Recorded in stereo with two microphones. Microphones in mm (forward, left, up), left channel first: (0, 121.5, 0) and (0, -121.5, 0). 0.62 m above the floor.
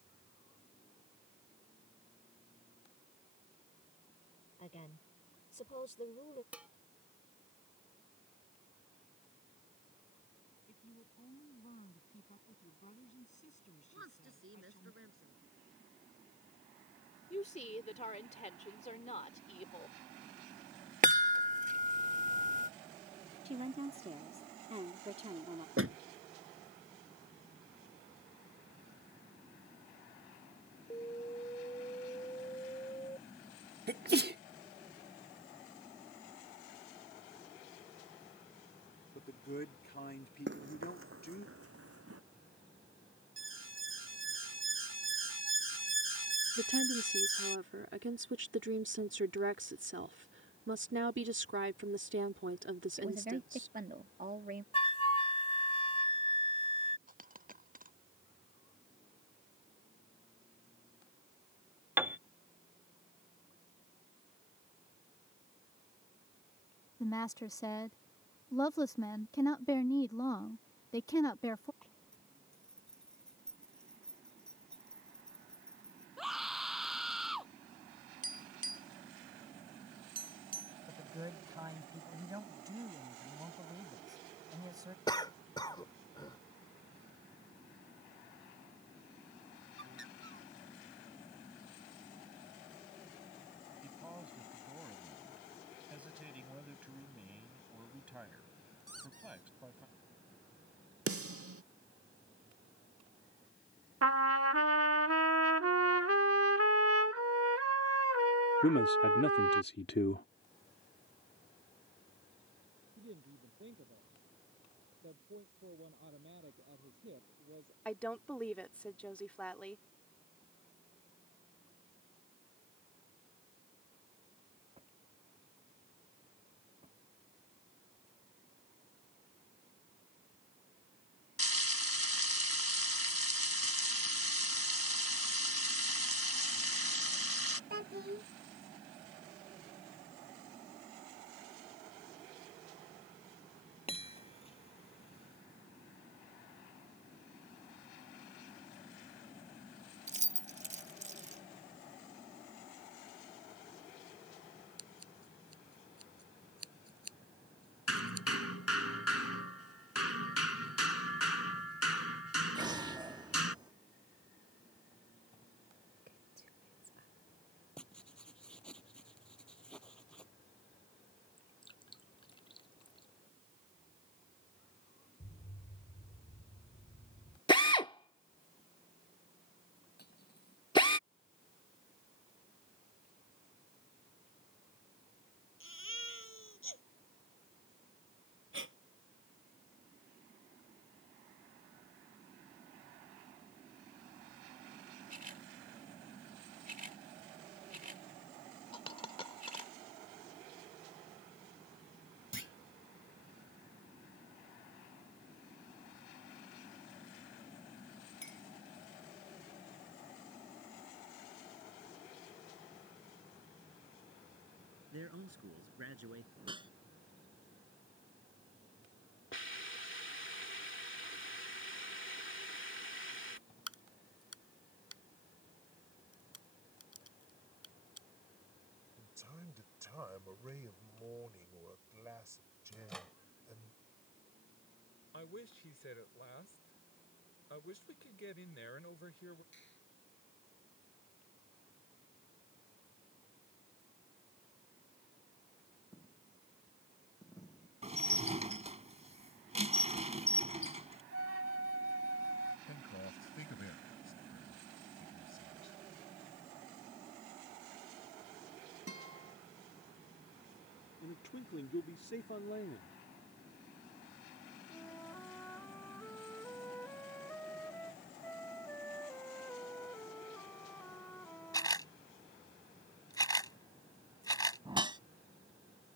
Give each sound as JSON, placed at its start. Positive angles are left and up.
{"t": 4.6, "sound": "a woman speaking", "side_deg": 30}
{"t": 6.5, "sound": "dishes clattering", "side_deg": -5}
{"t": 10.7, "sound": "a woman speaking", "side_deg": 30}
{"t": 13.9, "sound": "a woman speaking", "side_deg": -55}
{"t": 17.3, "sound": "a woman speaking", "side_deg": 30}
{"t": 21.0, "sound": "a chime", "side_deg": -35}
{"t": 23.4, "sound": "a woman speaking", "side_deg": -25}
{"t": 25.8, "sound": "a door slam", "side_deg": -65}
{"t": 30.9, "sound": "an alarm", "side_deg": 20}
{"t": 33.9, "sound": "a sneeze", "side_deg": -45}
{"t": 39.1, "sound": "a man speaking", "side_deg": 40}
{"t": 40.5, "sound": "running footsteps", "side_deg": -50}
{"t": 43.4, "sound": "an alarm", "side_deg": -55}
{"t": 46.6, "sound": "a woman speaking", "side_deg": -55}
{"t": 53.0, "sound": "a woman speaking", "side_deg": -35}
{"t": 54.7, "sound": "a flute", "side_deg": 25}
{"t": 57.1, "sound": "a dropped coin", "side_deg": -35}
{"t": 62.0, "sound": "a piano", "side_deg": -10}
{"t": 67.0, "sound": "a woman speaking", "side_deg": 15}
{"t": 71.8, "sound": "a zipper", "side_deg": 5}
{"t": 76.2, "sound": "a scream", "side_deg": 0}
{"t": 78.2, "sound": "tapping", "side_deg": -40}
{"t": 80.9, "sound": "a man speaking", "side_deg": -15}
{"t": 85.1, "sound": "a cough", "side_deg": 15}
{"t": 89.8, "sound": "a bird", "side_deg": -55}
{"t": 93.8, "sound": "a man speaking", "side_deg": -5}
{"t": 98.9, "sound": "a squeak", "side_deg": 90}
{"t": 101.1, "sound": "a snare drum", "side_deg": -70}
{"t": 104.0, "sound": "a trumpet", "side_deg": -75}
{"t": 108.6, "sound": "a man speaking", "side_deg": 45}
{"t": 113.0, "sound": "a woman speaking", "side_deg": -55}
{"t": 117.8, "sound": "a woman speaking", "side_deg": 5}
{"t": 124.8, "sound": "a drawer", "side_deg": -25}
{"t": 131.4, "sound": "frying", "side_deg": 80}
{"t": 137.7, "sound": "a child speaking", "side_deg": -40}
{"t": 143.9, "sound": "a chime", "side_deg": 25}
{"t": 150.1, "sound": "keys jangling", "side_deg": -30}
{"t": 154.8, "sound": "scissors", "side_deg": -85}
{"t": 157.9, "sound": "hammering", "side_deg": 85}
{"t": 162.6, "sound": "an explosion", "side_deg": -15}
{"t": 166.1, "sound": "whispering", "side_deg": -45}
{"t": 167.8, "sound": "writing", "side_deg": 5}
{"t": 171.4, "sound": "dripping", "side_deg": 20}
{"t": 175.2, "sound": "an explosion", "side_deg": 45}
{"t": 177.5, "sound": "a drill", "side_deg": 20}
{"t": 180.0, "sound": "cutlery clinking", "side_deg": 45}
{"t": 185.6, "sound": "a baby crying", "side_deg": 60}
{"t": 188.5, "sound": "breathing", "side_deg": -55}
{"t": 195.1, "sound": "a camera shutter", "side_deg": -35}
{"t": 198.7, "sound": "a dropped coin", "side_deg": 20}
{"t": 202.3, "sound": "a clunk", "side_deg": 55}
{"t": 208.2, "sound": "a clink", "side_deg": 55}
{"t": 214.9, "sound": "a man speaking", "side_deg": -85}
{"t": 216.4, "sound": "a whoosh", "side_deg": -20}
{"t": 219.3, "sound": "a hiss", "side_deg": 55}
{"t": 223.7, "sound": "a crack", "side_deg": 80}
{"t": 229.0, "sound": "a man speaking", "side_deg": -10}
{"t": 232.7, "sound": "a microwave", "side_deg": 5}
{"t": 235.1, "sound": "a man speaking", "side_deg": 55}
{"t": 239.5, "sound": "a finger snap", "side_deg": 50}
{"t": 245.9, "sound": "a dropped coin", "side_deg": 15}
{"t": 247.8, "sound": "dishes clattering", "side_deg": -25}
{"t": 251.1, "sound": "a flute", "side_deg": -70}
{"t": 252.7, "sound": "a man speaking", "side_deg": 60}
{"t": 258.9, "sound": "a guitar", "side_deg": -75}
{"t": 261.0, "sound": "a man speaking", "side_deg": 50}
{"t": 264.7, "sound": "a flute", "side_deg": 5}
{"t": 271.5, "sound": "a camera shutter", "side_deg": 15}
{"t": 274.6, "sound": "a whoosh", "side_deg": -20}